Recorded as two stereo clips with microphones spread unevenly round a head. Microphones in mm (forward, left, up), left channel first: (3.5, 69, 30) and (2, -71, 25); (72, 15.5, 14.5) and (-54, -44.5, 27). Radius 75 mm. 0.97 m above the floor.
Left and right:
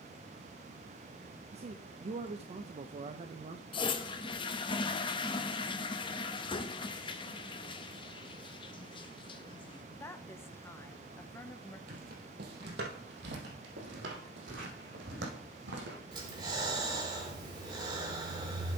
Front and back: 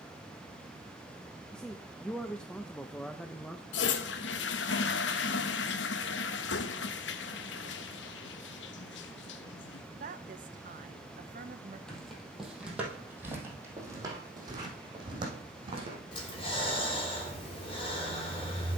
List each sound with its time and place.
1.5 s a man speaking: 55° right, 0.5 m
3.7 s a toilet flushing: 30° left, 0.5 m
9.9 s a woman speaking: 165° left, 0.7 m
11.9 s footsteps: 60° right, 2.0 m; by 16.0 s 100° right, 3.5 m
16.1 s breathing: 30° right, 3 m